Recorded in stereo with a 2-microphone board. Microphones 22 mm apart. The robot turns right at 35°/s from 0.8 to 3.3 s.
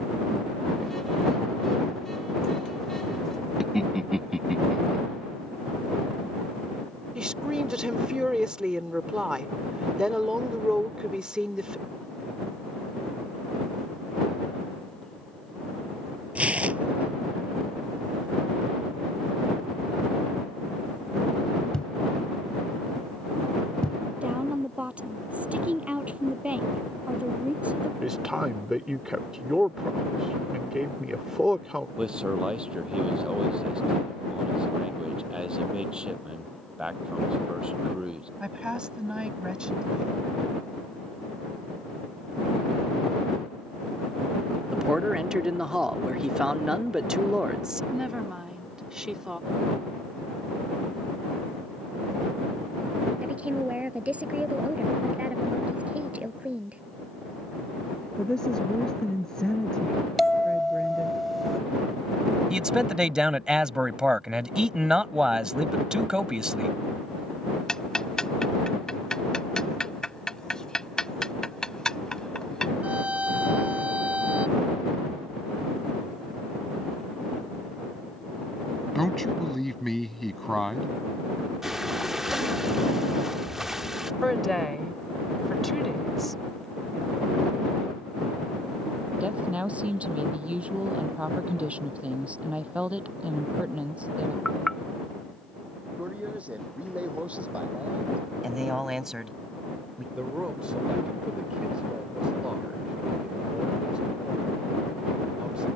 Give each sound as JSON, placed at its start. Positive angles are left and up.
{"t": 3.6, "sound": "laughter", "side_deg": -20}
{"t": 7.2, "sound": "a woman speaking", "side_deg": -40}
{"t": 16.4, "sound": "tearing paper", "side_deg": -80}
{"t": 21.7, "sound": "a thud", "side_deg": 40}
{"t": 24.2, "sound": "a woman speaking", "side_deg": -80}
{"t": 28.0, "sound": "a man speaking", "side_deg": -25}
{"t": 32.0, "sound": "a man speaking", "side_deg": -40}
{"t": 38.4, "sound": "a woman speaking", "side_deg": -40}
{"t": 44.7, "sound": "a man speaking", "side_deg": -35}
{"t": 47.9, "sound": "a woman speaking", "side_deg": -30}
{"t": 53.2, "sound": "a woman speaking", "side_deg": -85}
{"t": 58.2, "sound": "a woman speaking", "side_deg": 25}
{"t": 60.2, "sound": "a bell", "side_deg": 5}
{"t": 62.5, "sound": "a man speaking", "side_deg": -40}
{"t": 67.7, "sound": "ticking", "side_deg": 30}
{"t": 72.8, "sound": "a violin", "side_deg": -80}
{"t": 79.0, "sound": "a man speaking", "side_deg": 15}
{"t": 81.6, "sound": "breathing", "side_deg": -20}
{"t": 84.2, "sound": "a woman speaking", "side_deg": 10}
{"t": 89.2, "sound": "a woman speaking", "side_deg": -80}
{"t": 94.5, "sound": "knocking", "side_deg": 10}
{"t": 96.0, "sound": "a man speaking", "side_deg": -80}
{"t": 98.4, "sound": "a man speaking", "side_deg": -20}
{"t": 100.2, "sound": "a man speaking", "side_deg": -50}